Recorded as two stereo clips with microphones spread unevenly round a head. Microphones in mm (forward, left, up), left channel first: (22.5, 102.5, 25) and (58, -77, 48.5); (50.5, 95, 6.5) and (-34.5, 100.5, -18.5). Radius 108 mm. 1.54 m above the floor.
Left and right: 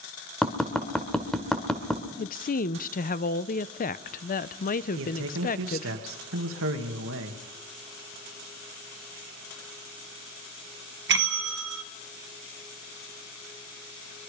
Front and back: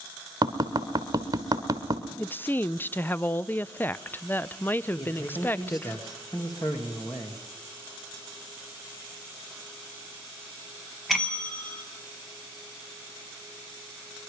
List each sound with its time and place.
0.4 s tapping: 160° right, 1.3 m
2.2 s a woman speaking: 55° left, 0.7 m
5.0 s a man speaking: 75° right, 2.5 m
11.1 s a bell: 85° right, 0.9 m